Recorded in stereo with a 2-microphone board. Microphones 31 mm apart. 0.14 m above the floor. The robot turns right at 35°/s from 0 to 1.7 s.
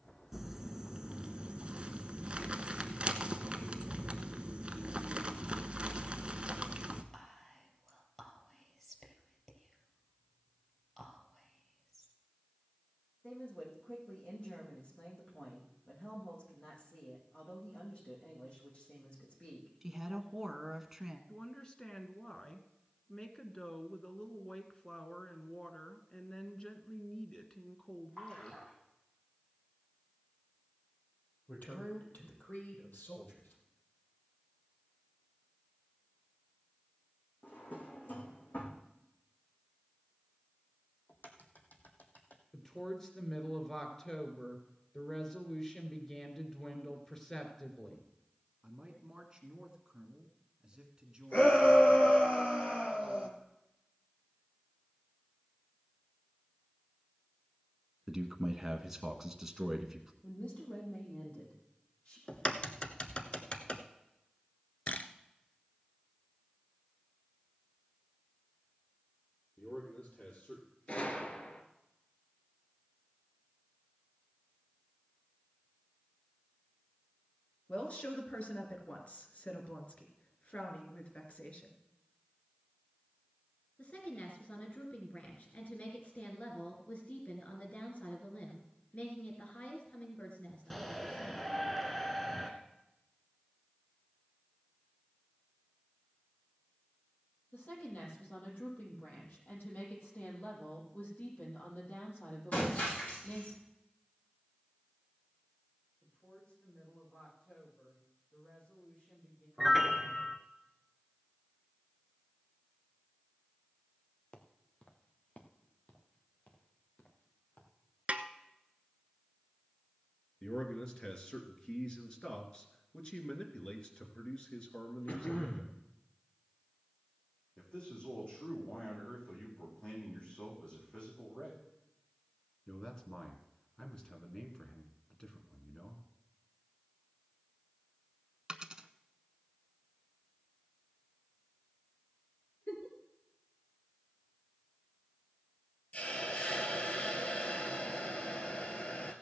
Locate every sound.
0.3 s crumpling: 15° right (ahead or behind), 0.9 m; by 7.0 s 40° right (ahead or behind), 0.9 m
7.1 s whispering: 10° left (ahead or behind), 3.5 m
13.2 s a woman speaking: 40° left (ahead or behind), 5.5 m
19.8 s a woman speaking: 10° right (ahead or behind), 1.1 m
21.3 s a woman speaking: 25° left (ahead or behind), 1.3 m
28.2 s a splash: 40° left (ahead or behind), 7 m
31.5 s a man speaking: 70° left (ahead or behind), 4 m
37.4 s a drawer: 85° left, 2 m
41.1 s a crack: 75° left (ahead or behind), 1.6 m
42.5 s a woman speaking: 15° left (ahead or behind), 2.5 m
48.6 s a man speaking: 25° right (ahead or behind), 1.8 m
51.3 s a shout: 55° left (ahead or behind), 4 m
58.1 s a man speaking: 10° right (ahead or behind), 1.1 m
60.2 s a woman speaking: 45° left (ahead or behind), 5 m
62.3 s a crack: 40° left (ahead or behind), 1.0 m
64.9 s a camera shutter: 60° left (ahead or behind), 0.9 m
69.6 s a man speaking: 55° left (ahead or behind), 3 m
70.9 s a gunshot: 45° left (ahead or behind), 1.5 m
77.7 s a woman speaking: 50° left (ahead or behind), 2.5 m
83.8 s a woman speaking: 50° left (ahead or behind), 2.5 m
90.7 s a shout: 5° left (ahead or behind), 1.4 m
97.5 s a woman speaking: 65° left (ahead or behind), 5.5 m
102.5 s breaking glass: 55° left (ahead or behind), 8.5 m
106.0 s a woman speaking: 50° left (ahead or behind), 8.5 m
109.6 s a piano: 5° right (ahead or behind), 1.4 m
114.3 s footsteps: 40° left (ahead or behind), 1.6 m; by 117.7 s 75° left (ahead or behind), 3.5 m
118.1 s a snare drum: 45° right (ahead or behind), 0.9 m
120.4 s a man speaking: 35° left (ahead or behind), 2 m
125.1 s throat clearing: 60° left (ahead or behind), 2.5 m
127.6 s a man speaking: 40° left (ahead or behind), 6 m
132.7 s a man speaking: 25° left (ahead or behind), 1.9 m
138.5 s a dropped coin: 25° right (ahead or behind), 0.7 m
142.7 s a giggle: 45° left (ahead or behind), 3.5 m
145.9 s a hiss: 50° left (ahead or behind), 1.4 m